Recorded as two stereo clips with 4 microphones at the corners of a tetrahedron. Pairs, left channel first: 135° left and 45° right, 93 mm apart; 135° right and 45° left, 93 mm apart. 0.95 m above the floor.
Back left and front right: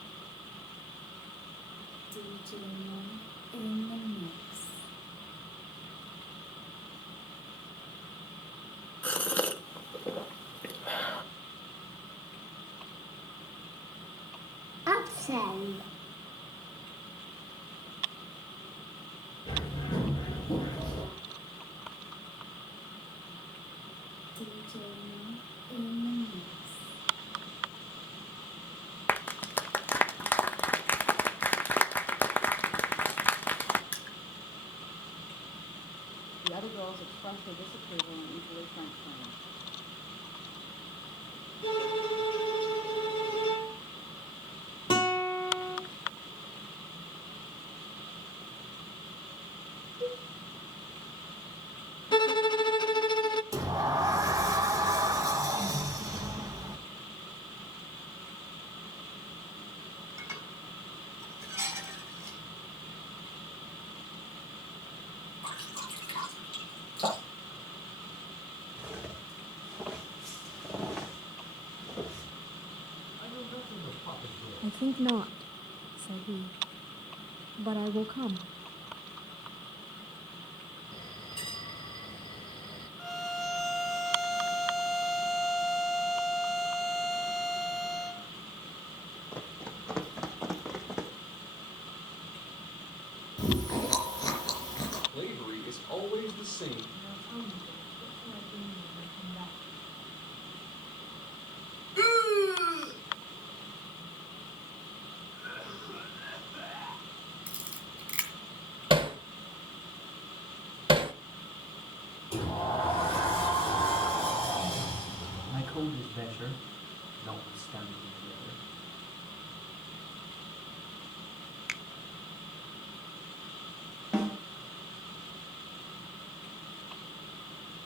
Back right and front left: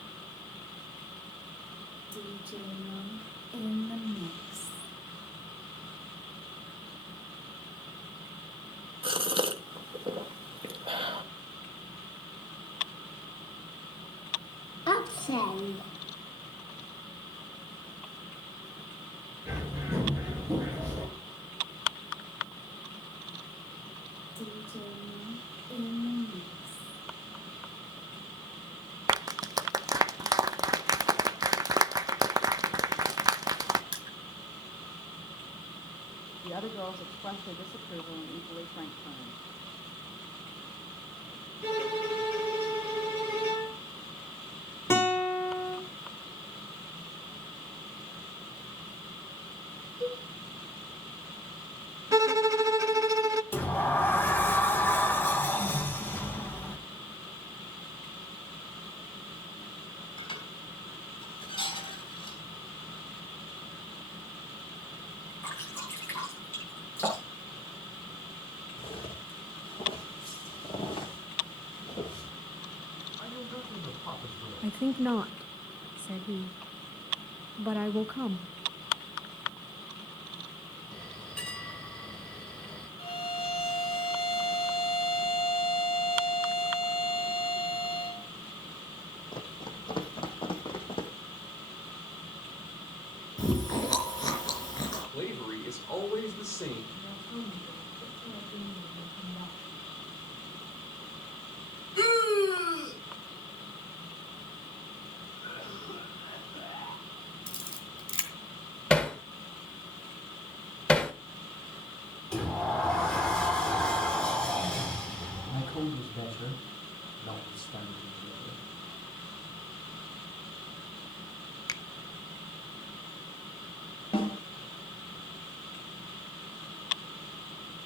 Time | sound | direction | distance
2.1 | a woman speaking | 120° left | 3 m
9.0 | a gasp | 65° left | 1.2 m
14.9 | a child speaking | 100° right | 1.3 m
19.4 | a bird | 105° left | 4 m
24.4 | a woman speaking | 160° left | 4.5 m
29.1 | a clap | 75° left | 0.7 m
33.9 | crushing | 65° left | 1.6 m
36.4 | a woman speaking | 165° left | 1.1 m
41.6 | a violin | 120° left | 9 m
44.9 | a guitar | 160° left | 3 m
50.0 | a cowbell | 90° right | 2.5 m
52.1 | a violin | 100° left | 0.6 m
53.5 | a sliding door | 75° right | 1.2 m
60.2 | dishes clattering | 110° right | 4.5 m
65.4 | dripping | 160° left | 10 m
68.8 | footsteps | 125° right | 6.5 m
73.2 | a man speaking | 145° left | 10 m
74.6 | a woman speaking | 25° right | 0.8 m
80.9 | a bell | 145° left | 1.5 m
83.0 | a violin | 135° right | 1.4 m
89.3 | running footsteps | 155° right | 1.8 m
93.4 | chewing | straight behind | 4 m
95.1 | a man speaking | 165° left | 4.5 m
96.9 | a woman speaking | 110° right | 4.5 m
102.0 | a scream | 175° right | 6.5 m
105.4 | a cough | 130° right | 4.5 m
107.5 | a camera shutter | 120° right | 2 m
108.9 | hammering | 60° right | 1.0 m
112.3 | a sliding door | 145° left | 3.5 m
115.5 | a man speaking | 125° right | 6 m
121.7 | a finger snap | 125° right | 0.5 m
124.1 | a snare drum | 130° right | 5.5 m